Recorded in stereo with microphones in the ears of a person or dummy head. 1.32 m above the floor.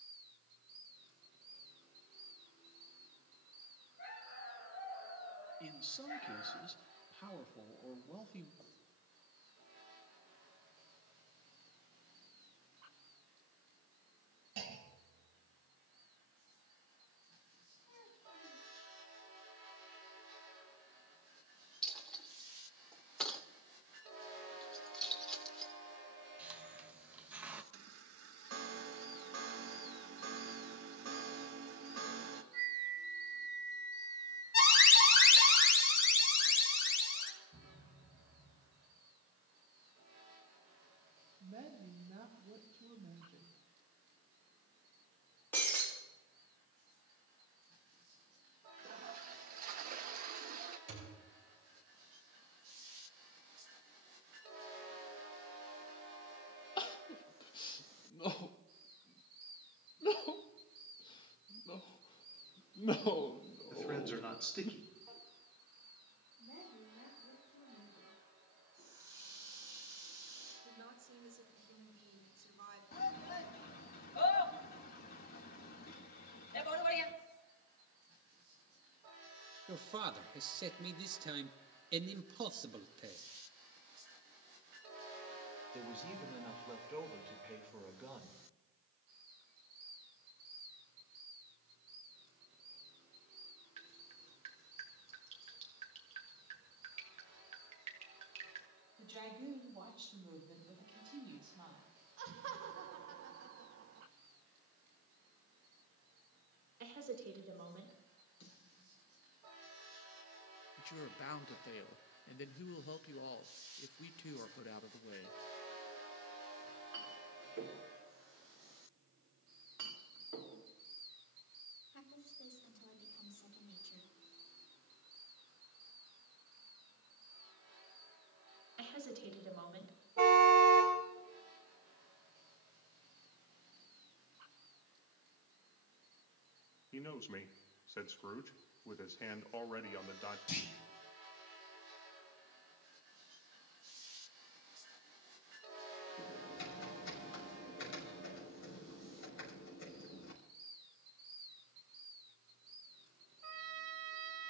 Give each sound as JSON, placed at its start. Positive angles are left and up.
{"t": 4.0, "sound": "a dog barking", "side_deg": 60, "distance_m": 7.5}
{"t": 5.6, "sound": "a man speaking", "side_deg": 5, "distance_m": 1.4}
{"t": 8.6, "sound": "writing", "side_deg": -20, "distance_m": 3.5}
{"t": 14.6, "sound": "a clunk", "side_deg": -65, "distance_m": 2.5}
{"t": 17.9, "sound": "a child speaking", "side_deg": 20, "distance_m": 8.0}
{"t": 21.8, "sound": "a dropped coin", "side_deg": 5, "distance_m": 2.0}
{"t": 26.4, "sound": "a hiss", "side_deg": -10, "distance_m": 0.9}
{"t": 27.7, "sound": "a chime", "side_deg": -90, "distance_m": 1.6}
{"t": 32.5, "sound": "a flute", "side_deg": -50, "distance_m": 2.5}
{"t": 34.5, "sound": "an alarm", "side_deg": 70, "distance_m": 4.5}
{"t": 37.5, "sound": "a thud", "side_deg": 15, "distance_m": 8.5}
{"t": 41.4, "sound": "a woman speaking", "side_deg": -35, "distance_m": 2.0}
{"t": 45.5, "sound": "breaking glass", "side_deg": 15, "distance_m": 4.5}
{"t": 48.8, "sound": "a toilet flushing", "side_deg": -50, "distance_m": 1.0}
{"t": 50.9, "sound": "a thud", "side_deg": -40, "distance_m": 3.5}
{"t": 56.8, "sound": "crying", "side_deg": 25, "distance_m": 0.7}
{"t": 63.7, "sound": "a man speaking", "side_deg": 5, "distance_m": 3.0}
{"t": 65.1, "sound": "a drawer", "side_deg": -10, "distance_m": 6.0}
{"t": 66.4, "sound": "a woman speaking", "side_deg": 55, "distance_m": 4.0}
{"t": 68.7, "sound": "a running tap", "side_deg": -20, "distance_m": 8.0}
{"t": 70.6, "sound": "a woman speaking", "side_deg": -70, "distance_m": 3.0}
{"t": 72.9, "sound": "a shout", "side_deg": 55, "distance_m": 2.5}
{"t": 79.7, "sound": "a man speaking", "side_deg": -25, "distance_m": 0.9}
{"t": 85.7, "sound": "a man speaking", "side_deg": -5, "distance_m": 2.5}
{"t": 93.8, "sound": "dripping", "side_deg": -35, "distance_m": 1.7}
{"t": 99.0, "sound": "a woman speaking", "side_deg": -25, "distance_m": 6.5}
{"t": 102.2, "sound": "laughter", "side_deg": -75, "distance_m": 0.8}
{"t": 106.8, "sound": "a woman speaking", "side_deg": -50, "distance_m": 4.5}
{"t": 108.4, "sound": "a snare drum", "side_deg": 80, "distance_m": 6.0}
{"t": 110.8, "sound": "a woman speaking", "side_deg": 60, "distance_m": 0.6}
{"t": 116.6, "sound": "a clink", "side_deg": -65, "distance_m": 3.0}
{"t": 121.9, "sound": "a woman speaking", "side_deg": 75, "distance_m": 7.0}
{"t": 128.8, "sound": "a woman speaking", "side_deg": -85, "distance_m": 3.0}
{"t": 130.2, "sound": "a car horn", "side_deg": -50, "distance_m": 5.0}
{"t": 136.9, "sound": "a man speaking", "side_deg": 20, "distance_m": 1.3}
{"t": 140.5, "sound": "a clunk", "side_deg": 55, "distance_m": 6.0}
{"t": 146.2, "sound": "typing on a keyboard", "side_deg": 80, "distance_m": 6.5}
{"t": 153.4, "sound": "a trumpet", "side_deg": -80, "distance_m": 1.9}